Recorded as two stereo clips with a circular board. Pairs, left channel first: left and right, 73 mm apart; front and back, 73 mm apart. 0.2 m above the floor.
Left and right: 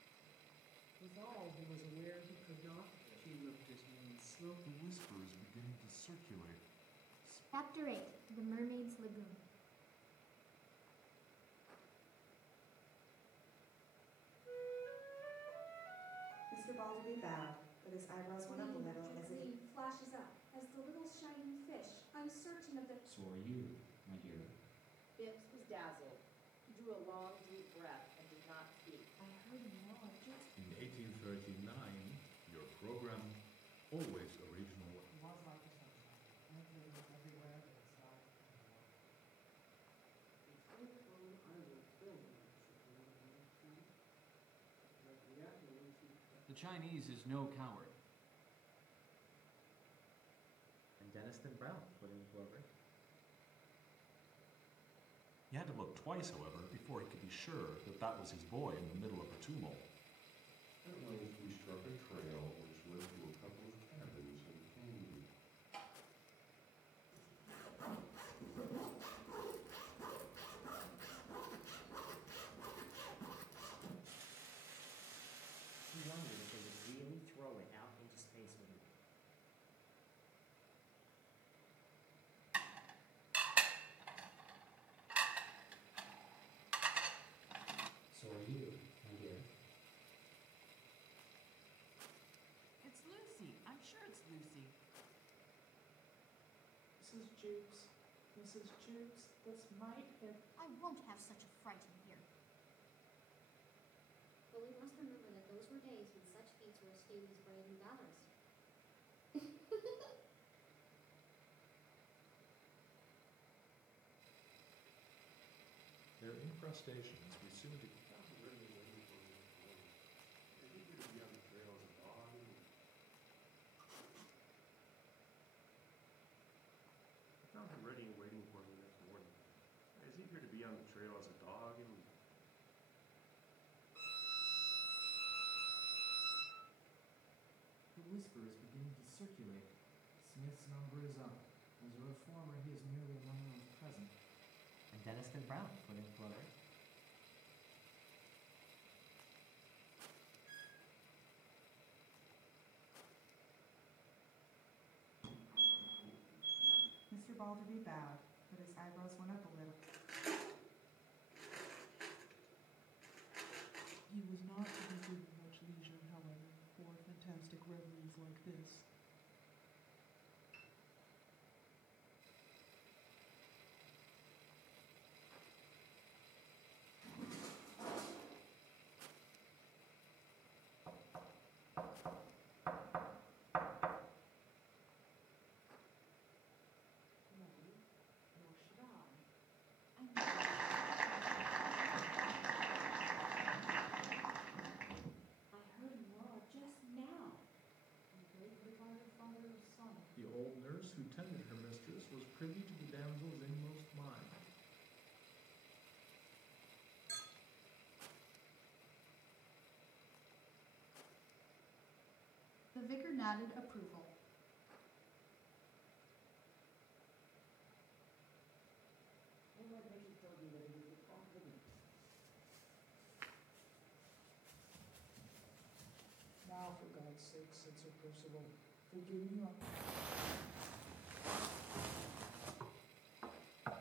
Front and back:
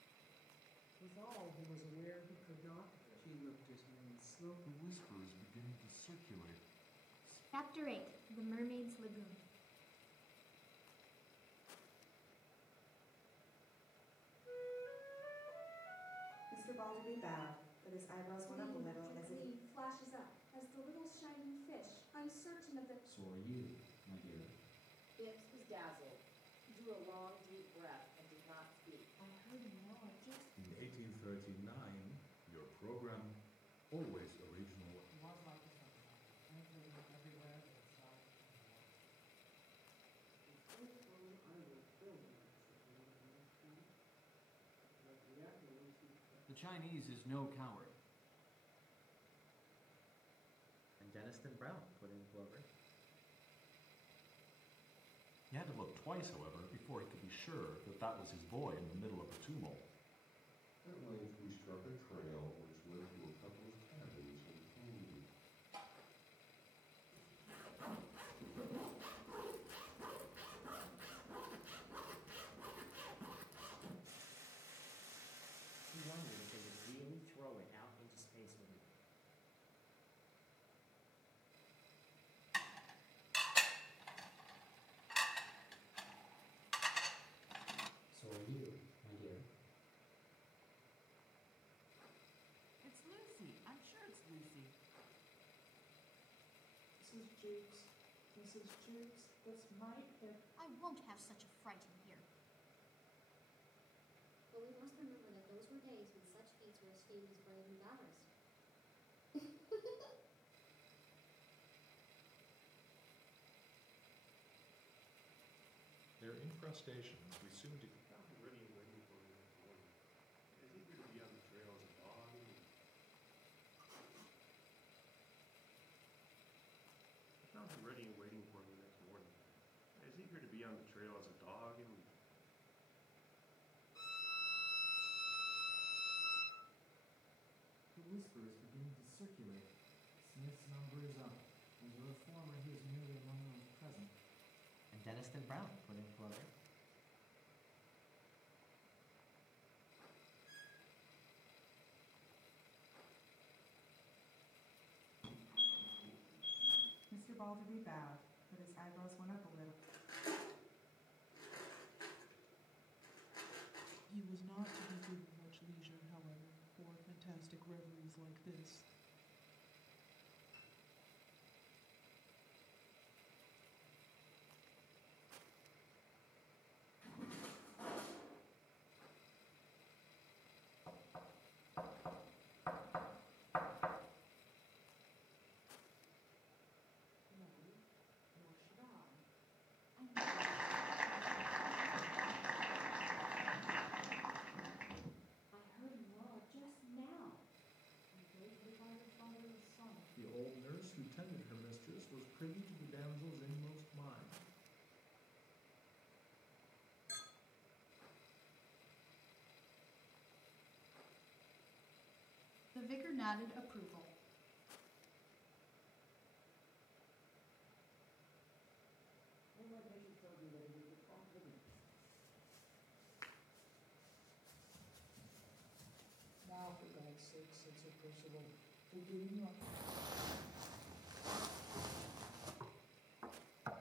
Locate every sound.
1.0 s a woman speaking: 40° right, 2.5 m
3.2 s a woman speaking: 5° left, 3 m
4.7 s a man speaking: 40° left, 1.1 m
7.5 s a woman speaking: 100° right, 1.6 m
14.4 s a flute: 40° left, 3 m
16.5 s a woman speaking: 50° left, 5.5 m
18.5 s a woman speaking: 45° left, 7.5 m
23.1 s a man speaking: 5° right, 8 m
25.2 s a woman speaking: 160° right, 7 m
29.2 s a woman speaking: 30° left, 4 m
30.6 s a man speaking: 25° left, 2 m
35.1 s a man speaking: 55° left, 6.5 m
40.5 s a woman speaking: 165° left, 7 m
46.5 s a man speaking: 35° right, 1.2 m
51.0 s a man speaking: 100° right, 2 m
55.5 s a man speaking: 10° left, 1.2 m
60.8 s a man speaking: 5° right, 9 m
65.7 s tapping: 170° left, 2.5 m
67.1 s a zipper: 125° left, 2.5 m
74.0 s frying: 145° right, 6.5 m
75.9 s a man speaking: 40° left, 2.5 m
82.5 s dishes clattering: 80° right, 0.7 m
88.1 s a man speaking: 5° left, 7.5 m
92.8 s a woman speaking: 175° left, 1.1 m
97.0 s a woman speaking: straight ahead, 7 m
100.6 s a woman speaking: 85° left, 1.2 m
104.5 s a woman speaking: 165° left, 7 m
109.3 s a giggle: 15° right, 5.5 m
116.2 s a man speaking: 100° left, 2 m
118.0 s a man speaking: 100° right, 3.5 m
123.8 s tape being pulled: 170° right, 9 m
127.4 s a man speaking: 65° left, 2 m
133.9 s a violin: 35° left, 3.5 m
138.0 s a man speaking: 175° right, 1.9 m
144.9 s a man speaking: 95° right, 1.5 m
150.5 s a squeak: 140° right, 4.5 m
155.2 s a fire alarm: 60° right, 3 m
157.1 s a woman speaking: 30° left, 1.8 m
159.8 s cutlery clinking: straight ahead, 2.5 m
164.1 s a woman speaking: 100° left, 1.0 m
170.5 s a piano: 165° right, 3 m
177.0 s a splash: 65° left, 5 m
180.9 s knocking: 35° right, 1.8 m
187.3 s a woman speaking: 165° right, 7 m
190.2 s a clap: 135° right, 1.3 m
195.5 s a woman speaking: 5° left, 5.5 m
198.6 s a woman speaking: 20° left, 6 m
200.2 s a man speaking: 25° left, 2.5 m
207.1 s a clink: 135° left, 2.0 m
212.8 s a woman speaking: 85° left, 2.5 m
219.5 s a man speaking: 25° left, 4.5 m
221.7 s footsteps: 60° right, 2.5 m; by 226.8 s 10° right, 7 m
226.4 s a woman speaking: 175° right, 8 m
229.6 s footsteps: 170° right, 0.7 m; by 232.5 s 155° right, 2.5 m
232.6 s knocking: 160° right, 1.2 m